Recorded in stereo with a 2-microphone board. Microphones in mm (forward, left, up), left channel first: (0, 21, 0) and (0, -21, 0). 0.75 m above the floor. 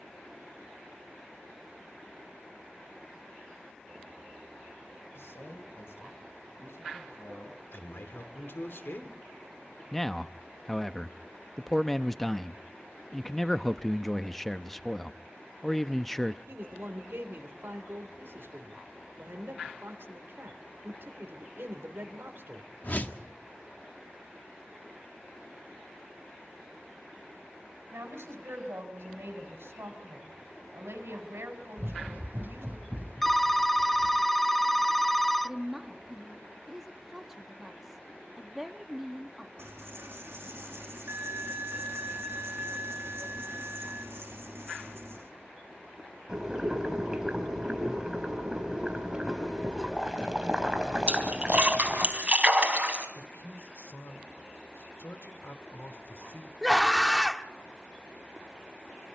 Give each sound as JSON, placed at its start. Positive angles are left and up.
{"t": 5.1, "sound": "a man speaking", "side_deg": 80, "distance_m": 4.0}
{"t": 7.7, "sound": "a man speaking", "side_deg": 70, "distance_m": 3.0}
{"t": 9.9, "sound": "a man speaking", "side_deg": 5, "distance_m": 0.7}
{"t": 16.5, "sound": "a man speaking", "side_deg": -70, "distance_m": 3.0}
{"t": 22.8, "sound": "a whoosh", "side_deg": 45, "distance_m": 1.6}
{"t": 27.9, "sound": "a woman speaking", "side_deg": -85, "distance_m": 4.5}
{"t": 31.8, "sound": "running footsteps", "side_deg": -60, "distance_m": 1.8}
{"t": 33.2, "sound": "a phone ringing", "side_deg": 5, "distance_m": 0.6}
{"t": 35.4, "sound": "a woman speaking", "side_deg": -10, "distance_m": 1.4}
{"t": 39.6, "sound": "a dropped coin", "side_deg": -75, "distance_m": 4.0}
{"t": 46.3, "sound": "boiling", "side_deg": -15, "distance_m": 4.0}
{"t": 51.1, "sound": "a splash", "side_deg": -30, "distance_m": 3.5}
{"t": 53.1, "sound": "a man speaking", "side_deg": 75, "distance_m": 2.5}
{"t": 56.6, "sound": "a scream", "side_deg": -5, "distance_m": 1.4}